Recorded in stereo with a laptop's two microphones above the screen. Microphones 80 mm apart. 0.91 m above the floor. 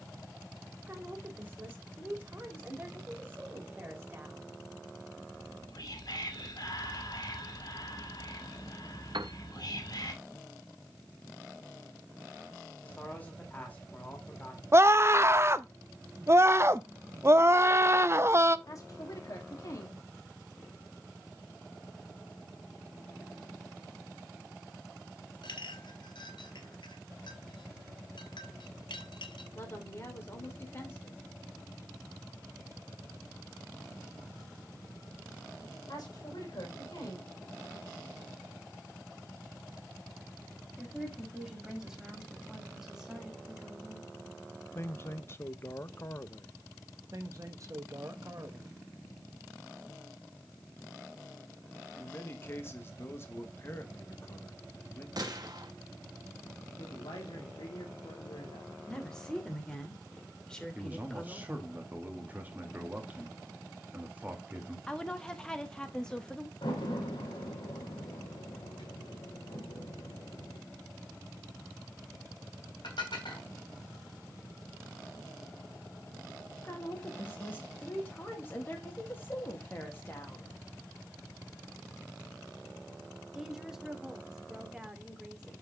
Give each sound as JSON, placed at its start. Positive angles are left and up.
{"t": 0.9, "sound": "a woman speaking", "side_deg": -25, "distance_m": 3.0}
{"t": 5.3, "sound": "whispering", "side_deg": 60, "distance_m": 2.0}
{"t": 9.1, "sound": "a piano", "side_deg": -80, "distance_m": 0.7}
{"t": 12.8, "sound": "a man speaking", "side_deg": 20, "distance_m": 2.0}
{"t": 14.7, "sound": "a scream", "side_deg": -35, "distance_m": 0.6}
{"t": 18.7, "sound": "a woman speaking", "side_deg": 45, "distance_m": 1.6}
{"t": 25.4, "sound": "a clink", "side_deg": 80, "distance_m": 1.1}
{"t": 29.6, "sound": "a woman speaking", "side_deg": 35, "distance_m": 3.5}
{"t": 35.9, "sound": "a woman speaking", "side_deg": 55, "distance_m": 3.5}
{"t": 40.8, "sound": "a woman speaking", "side_deg": -10, "distance_m": 2.0}
{"t": 44.8, "sound": "a man speaking", "side_deg": 35, "distance_m": 0.6}
{"t": 47.1, "sound": "a man speaking", "side_deg": -40, "distance_m": 1.3}
{"t": 52.0, "sound": "a man speaking", "side_deg": 30, "distance_m": 1.1}
{"t": 55.2, "sound": "a gunshot", "side_deg": -60, "distance_m": 1.3}
{"t": 56.8, "sound": "a man speaking", "side_deg": 70, "distance_m": 1.7}
{"t": 58.9, "sound": "a woman speaking", "side_deg": 10, "distance_m": 2.5}
{"t": 60.8, "sound": "a man speaking", "side_deg": -20, "distance_m": 1.2}
{"t": 64.9, "sound": "a woman speaking", "side_deg": 10, "distance_m": 1.3}
{"t": 66.6, "sound": "a door slam", "side_deg": 75, "distance_m": 2.5}
{"t": 72.8, "sound": "dishes clattering", "side_deg": 80, "distance_m": 3.0}
{"t": 76.6, "sound": "a woman speaking", "side_deg": 30, "distance_m": 1.7}
{"t": 83.3, "sound": "a woman speaking", "side_deg": -5, "distance_m": 2.0}